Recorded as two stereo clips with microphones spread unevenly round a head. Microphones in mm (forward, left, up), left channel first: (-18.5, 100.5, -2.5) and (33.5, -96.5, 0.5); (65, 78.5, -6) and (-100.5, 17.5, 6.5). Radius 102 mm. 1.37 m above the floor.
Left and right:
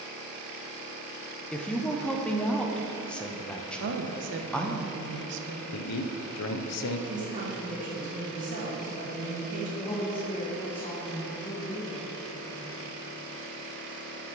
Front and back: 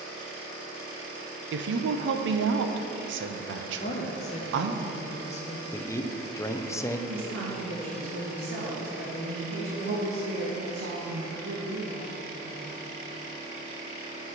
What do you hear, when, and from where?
1.5 s a woman speaking: 170° right, 0.6 m
3.8 s a woman speaking: 40° right, 0.8 m
5.7 s a man speaking: 95° left, 0.6 m
7.1 s a woman speaking: 130° right, 2.5 m
9.8 s a woman speaking: 175° left, 1.1 m